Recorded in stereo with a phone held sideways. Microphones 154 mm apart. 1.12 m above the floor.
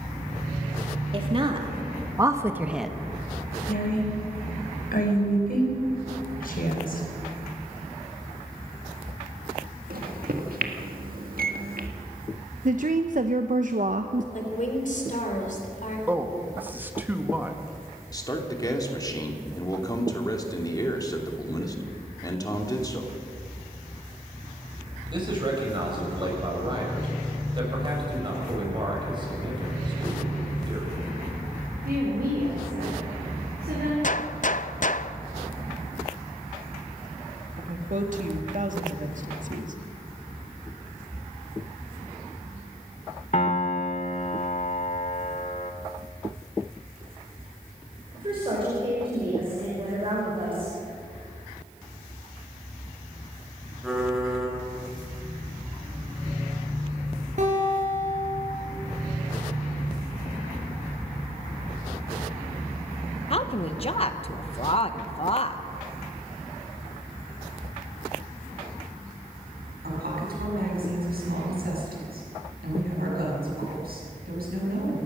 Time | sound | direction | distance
1.1 | a woman speaking | 35° right (ahead or behind) | 2 m
3.7 | a woman speaking | 70° left (ahead or behind) | 5 m
9.9 | a microwave | 70° right (ahead or behind) | 1.8 m
12.7 | a woman speaking | 60° right (ahead or behind) | 0.8 m
14.3 | a woman speaking | 55° left (ahead or behind) | 4 m
16.1 | a man speaking | 15° right (ahead or behind) | 1.9 m
18.1 | a man speaking | 25° left (ahead or behind) | 2.5 m
25.1 | a man speaking | 30° right (ahead or behind) | 7 m
31.9 | a woman speaking | 80° right | 4.5 m
34.0 | a gunshot | 55° left (ahead or behind) | 0.6 m
37.6 | a woman speaking | 60° right (ahead or behind) | 2 m
43.3 | a piano | 50° left (ahead or behind) | 1.7 m
48.1 | a woman speaking | 35° right (ahead or behind) | 5.5 m
53.8 | typing on a keyboard | centre (ahead or behind) | 7.5 m
57.4 | a guitar | 50° right (ahead or behind) | 5 m
63.3 | a woman speaking | 40° left (ahead or behind) | 1.2 m
69.8 | a woman speaking | 85° right | 8 m